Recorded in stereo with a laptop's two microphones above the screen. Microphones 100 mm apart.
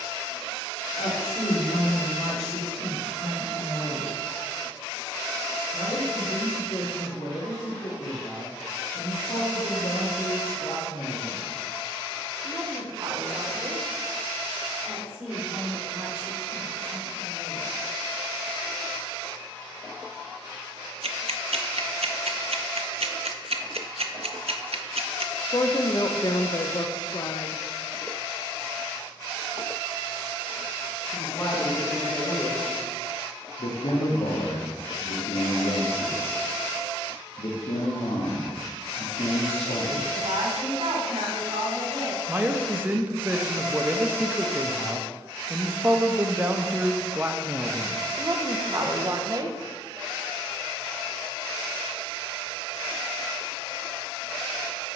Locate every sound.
0.9 s a woman speaking: 80° left, 2.5 m
5.7 s a man speaking: 60° left (ahead or behind), 1.5 m
12.4 s a woman speaking: 45° right (ahead or behind), 2.5 m
14.8 s a woman speaking: 10° right (ahead or behind), 2.5 m
21.0 s ticking: 80° right, 0.6 m
25.5 s a woman speaking: 40° left (ahead or behind), 0.6 m
31.1 s a man speaking: 30° left (ahead or behind), 1.3 m
33.6 s a man speaking: 80° left, 1.2 m
40.1 s a woman speaking: 60° right (ahead or behind), 3 m
42.3 s a man speaking: 20° right (ahead or behind), 0.7 m
48.2 s a woman speaking: 40° right (ahead or behind), 0.7 m